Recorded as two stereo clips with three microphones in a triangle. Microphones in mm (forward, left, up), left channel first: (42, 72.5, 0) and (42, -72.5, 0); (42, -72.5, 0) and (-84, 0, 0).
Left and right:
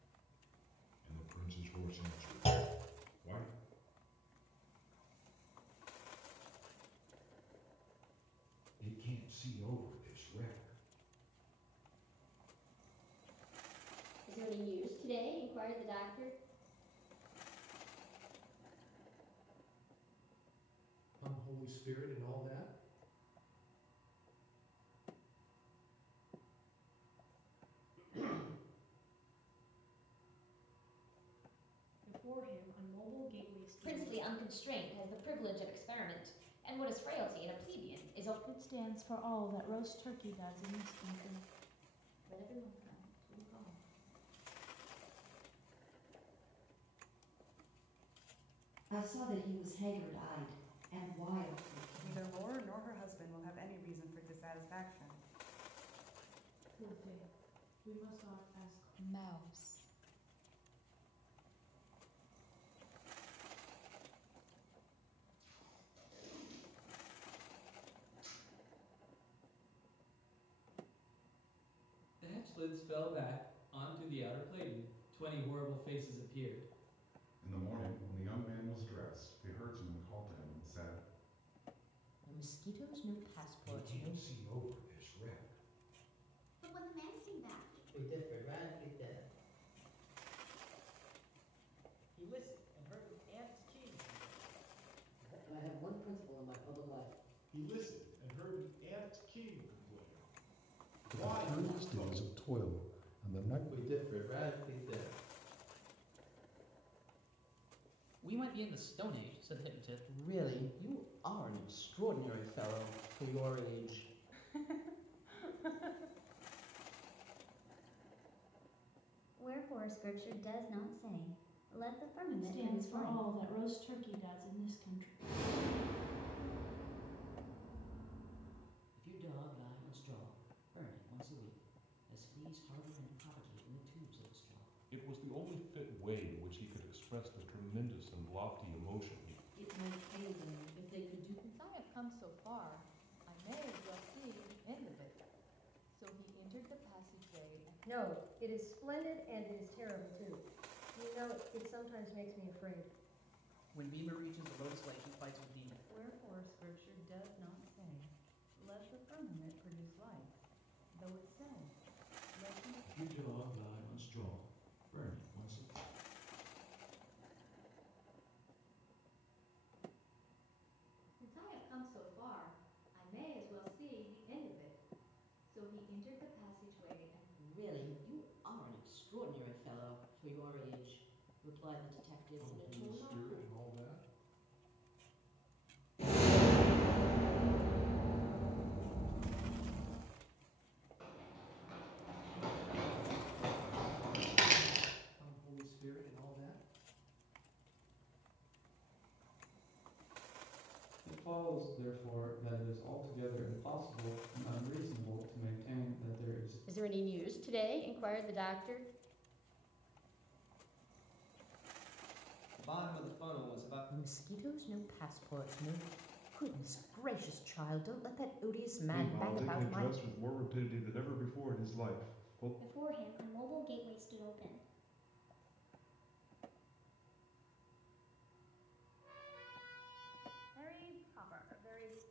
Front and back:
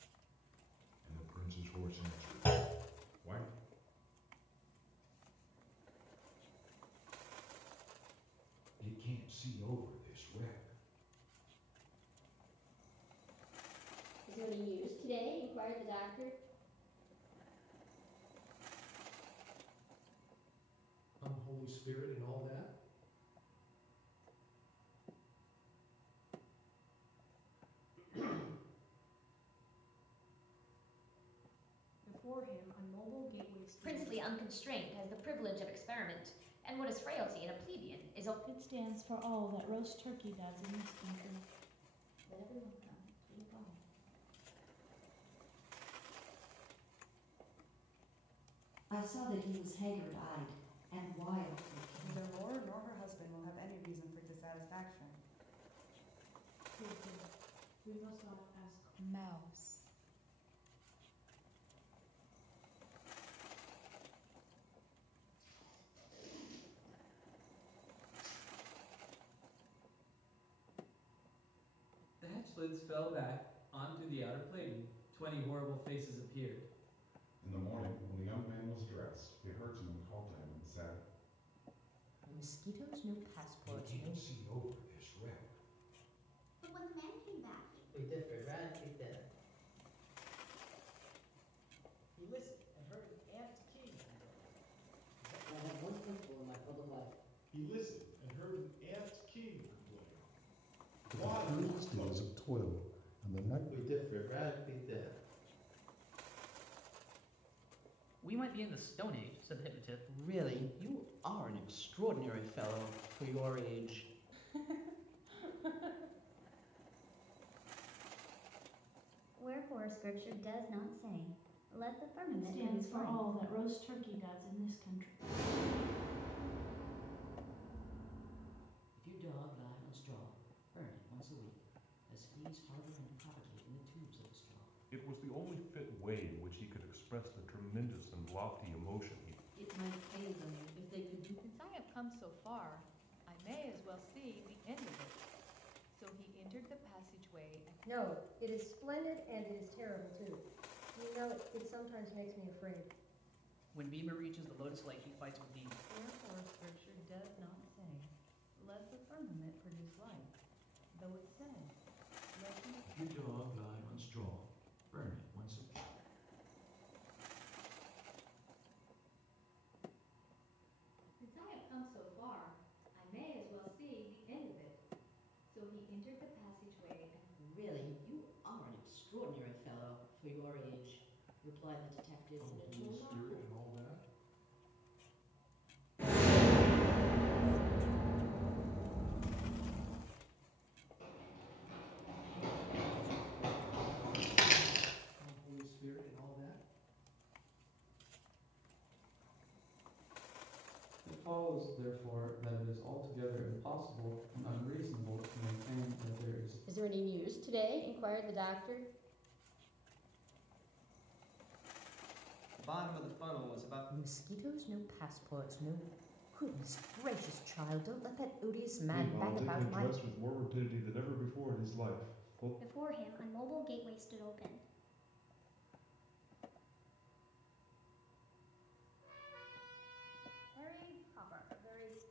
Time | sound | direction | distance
1.0 | a man speaking | 90° left | 1.7 m
2.5 | a clunk | 45° left | 0.9 m
8.8 | a man speaking | 15° left | 6 m
14.3 | a woman speaking | straight ahead | 6 m
21.2 | a man speaking | 80° right | 3.5 m
28.0 | a cough | 60° right | 2.5 m
32.1 | a woman speaking | 95° right | 1.7 m
33.8 | a woman speaking | 55° left | 2 m
38.5 | a woman speaking | 140° left | 1.2 m
42.3 | a woman speaking | 10° right | 4 m
48.9 | a woman speaking | 80° right | 2.5 m
52.0 | a woman speaking | 15° left | 1.5 m
56.8 | a woman speaking | 20° right | 3 m
59.0 | a woman speaking | 95° left | 1.0 m
65.4 | tape being pulled | 40° right | 4 m
72.2 | a man speaking | 40° left | 3.5 m
77.4 | a man speaking | straight ahead | 3.5 m
82.3 | a woman speaking | 110° left | 1.5 m
83.7 | a man speaking | 10° right | 5.5 m
86.6 | a woman speaking | 30° left | 3 m
87.9 | a man speaking | 50° left | 5.5 m
92.2 | a man speaking | 25° right | 1.6 m
95.5 | a man speaking | 20° left | 6 m
97.5 | a man speaking | 30° right | 4 m
101.1 | a man speaking | 15° left | 1.1 m
103.7 | a man speaking | 40° right | 3.5 m
108.2 | a man speaking | 100° right | 1.2 m
110.1 | a woman speaking | 70° left | 1.2 m
114.3 | laughter | 160° left | 1.8 m
119.4 | a woman speaking | 105° left | 1.4 m
122.3 | a woman speaking | 45° left | 2.5 m
125.2 | a whoosh | 35° left | 5 m
129.0 | a man speaking | 65° right | 2 m
134.9 | a man speaking | 95° right | 1.2 m
139.6 | a woman speaking | 60° left | 2.5 m
141.4 | a woman speaking | 125° right | 1.0 m
147.8 | a woman speaking | 150° right | 1.4 m
153.7 | a man speaking | 65° left | 1.3 m
155.9 | a woman speaking | 145° right | 1.4 m
162.8 | a man speaking | 70° left | 2.5 m
165.7 | tearing paper | 30° right | 2.5 m
171.2 | a woman speaking | 25° right | 4 m
177.4 | a woman speaking | 45° right | 2.5 m
182.4 | a man speaking | 45° left | 2.5 m
186.0 | a whoosh | 45° left | 2.5 m
191.0 | running footsteps | 5° right | 3 m
193.8 | a crack | 60° right | 1.4 m
195.2 | a man speaking | 25° left | 6 m
201.1 | a man speaking | 90° left | 1.9 m
206.7 | a woman speaking | 170° left | 1.0 m
212.6 | a man speaking | 55° left | 2 m
213.9 | a woman speaking | 125° left | 0.9 m
218.9 | a man speaking | 165° left | 1.5 m
222.6 | a woman speaking | 120° right | 1.8 m
229.0 | a trumpet | 35° left | 4.5 m
230.6 | a woman speaking | 160° right | 1.2 m